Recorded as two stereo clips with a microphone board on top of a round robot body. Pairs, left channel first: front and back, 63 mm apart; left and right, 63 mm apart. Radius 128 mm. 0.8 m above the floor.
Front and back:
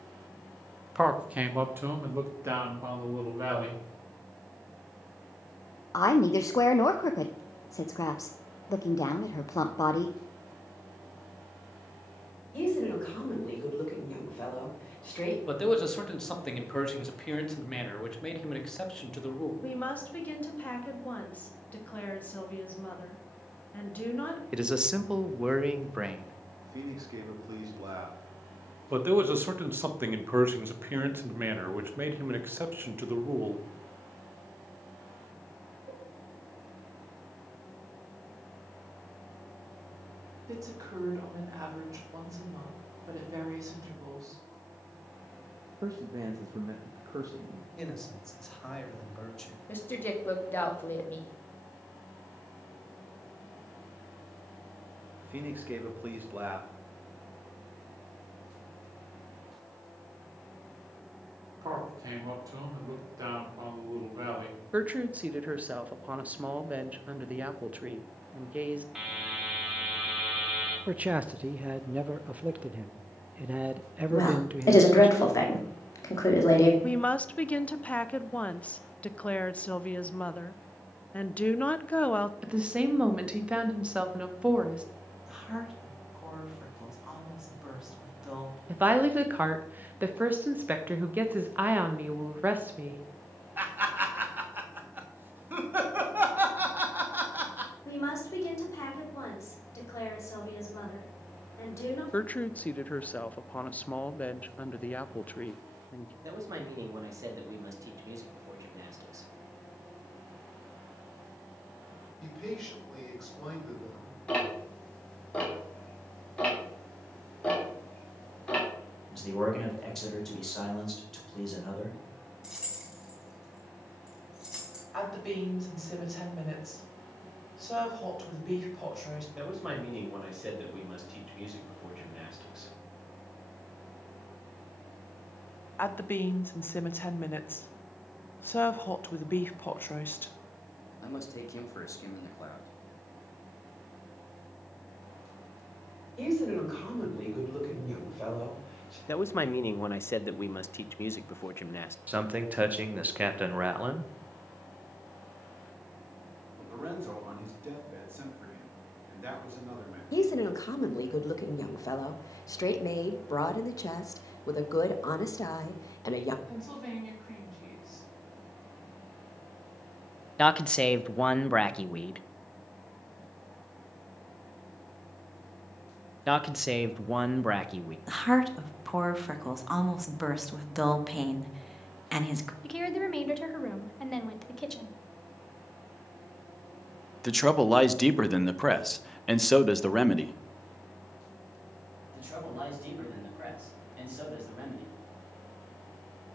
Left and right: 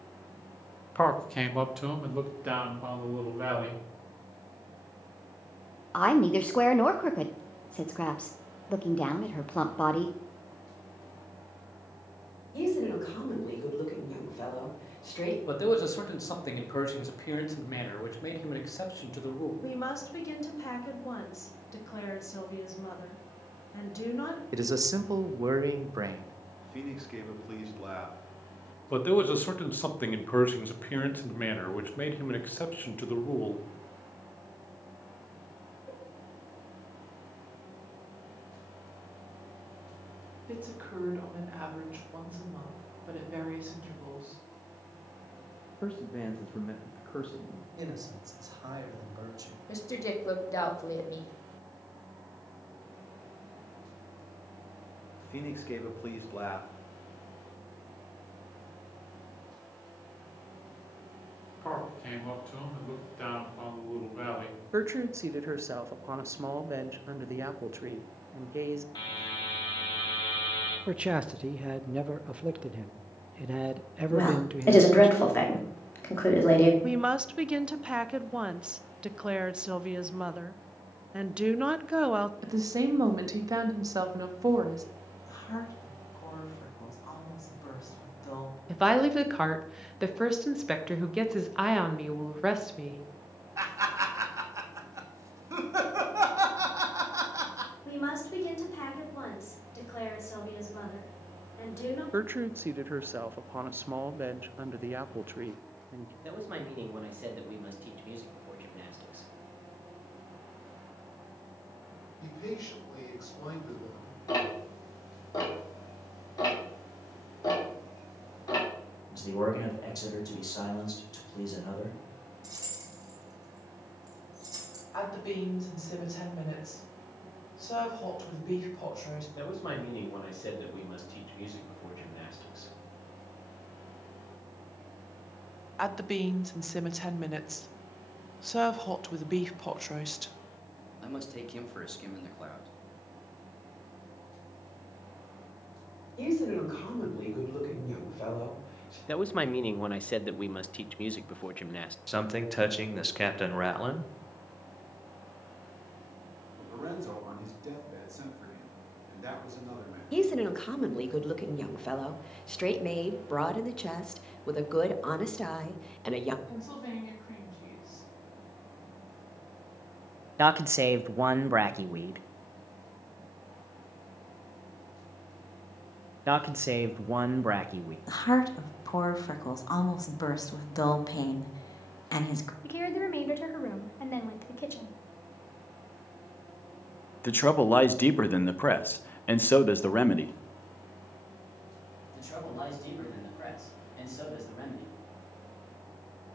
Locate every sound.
0.9 s a man speaking: 110° left, 1.0 m; by 3.8 s 145° right, 2.5 m
5.9 s a woman speaking: 20° left, 0.6 m
12.5 s a woman speaking: 70° left, 3.5 m
15.5 s a man speaking: 80° left, 1.6 m
19.6 s a woman speaking: 60° left, 1.9 m
24.5 s a man speaking: 105° right, 0.8 m
26.6 s a man speaking: 170° right, 1.8 m
28.9 s a man speaking: 140° left, 1.1 m
35.9 s a cowbell: 170° left, 1.4 m
40.5 s a woman speaking: 155° right, 3 m
45.8 s a man speaking: 160° left, 0.9 m
47.8 s a man speaking: 85° right, 1.7 m
49.7 s a woman speaking: 60° left, 1.4 m
55.2 s a man speaking: 130° left, 1.5 m
61.6 s a man speaking: 160° left, 3 m
64.7 s a woman speaking: 120° right, 0.8 m
69.0 s a buzzer: 100° left, 1.4 m
70.9 s a man speaking: 140° right, 0.5 m
74.1 s a woman speaking: 35° left, 2 m
76.8 s a woman speaking: 40° right, 0.6 m
82.4 s a woman speaking: 110° right, 1.1 m
85.3 s a woman speaking: 100° left, 2.5 m
88.7 s a woman speaking: 165° right, 0.9 m
93.6 s laughter: 125° right, 1.7 m
97.8 s a woman speaking: 45° left, 3 m
102.1 s a woman speaking: 55° right, 0.5 m
106.2 s a man speaking: 150° right, 1.8 m
112.2 s a man speaking: 85° left, 4.5 m
114.3 s ticking: 70° left, 2.5 m
119.1 s a man speaking: 85° left, 3.5 m
122.4 s keys jangling: 100° right, 2.5 m
124.9 s a woman speaking: 90° left, 4.5 m
129.3 s a man speaking: 100° left, 4 m
135.8 s a woman speaking: 5° left, 0.8 m
141.0 s a man speaking: 10° left, 1.5 m
146.2 s a woman speaking: 90° left, 4.5 m
149.1 s a man speaking: 30° left, 0.5 m
152.1 s a man speaking: 175° left, 0.9 m
156.6 s a man speaking: 125° right, 2.5 m
160.1 s a woman speaking: 10° left, 1.0 m
166.5 s a woman speaking: 90° left, 4.5 m
170.4 s a man speaking: 70° right, 0.6 m
176.3 s a man speaking: 95° right, 0.6 m
178.1 s a woman speaking: 95° left, 0.9 m
182.6 s a woman speaking: 80° left, 1.2 m
187.2 s a man speaking: 85° left, 0.7 m
192.1 s a man speaking: 115° left, 3.5 m